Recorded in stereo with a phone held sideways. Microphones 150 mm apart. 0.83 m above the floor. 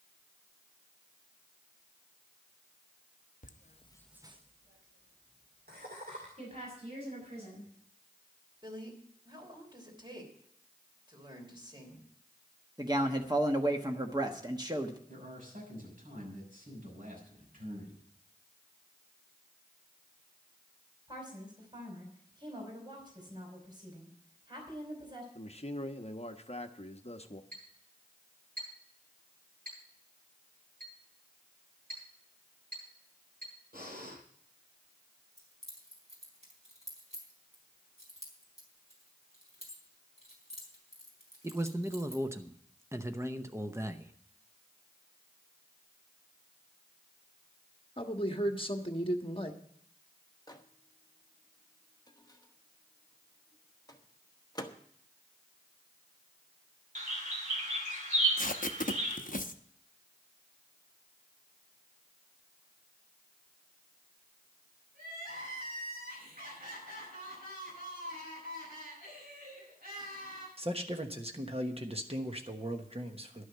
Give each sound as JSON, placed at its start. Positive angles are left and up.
{"t": 3.4, "sound": "laughter", "side_deg": 60, "distance_m": 0.9}
{"t": 6.4, "sound": "a woman speaking", "side_deg": -55, "distance_m": 6.5}
{"t": 8.6, "sound": "a woman speaking", "side_deg": -30, "distance_m": 3.5}
{"t": 12.8, "sound": "a man speaking", "side_deg": -30, "distance_m": 1.0}
{"t": 15.1, "sound": "a man speaking", "side_deg": -65, "distance_m": 7.0}
{"t": 21.1, "sound": "a woman speaking", "side_deg": -40, "distance_m": 4.0}
{"t": 25.4, "sound": "a man speaking", "side_deg": 45, "distance_m": 0.9}
{"t": 27.5, "sound": "a clink", "side_deg": -75, "distance_m": 10.0}
{"t": 33.7, "sound": "breathing", "side_deg": -80, "distance_m": 3.5}
{"t": 35.4, "sound": "keys jangling", "side_deg": -45, "distance_m": 4.0}
{"t": 41.4, "sound": "a man speaking", "side_deg": -20, "distance_m": 0.7}
{"t": 48.0, "sound": "a man speaking", "side_deg": 35, "distance_m": 1.3}
{"t": 50.5, "sound": "a microwave", "side_deg": 25, "distance_m": 1.0}
{"t": 57.0, "sound": "a bird", "side_deg": -60, "distance_m": 3.0}
{"t": 58.4, "sound": "tape being pulled", "side_deg": 65, "distance_m": 0.7}
{"t": 64.9, "sound": "crying", "side_deg": -80, "distance_m": 9.0}
{"t": 70.6, "sound": "a man speaking", "side_deg": -40, "distance_m": 1.2}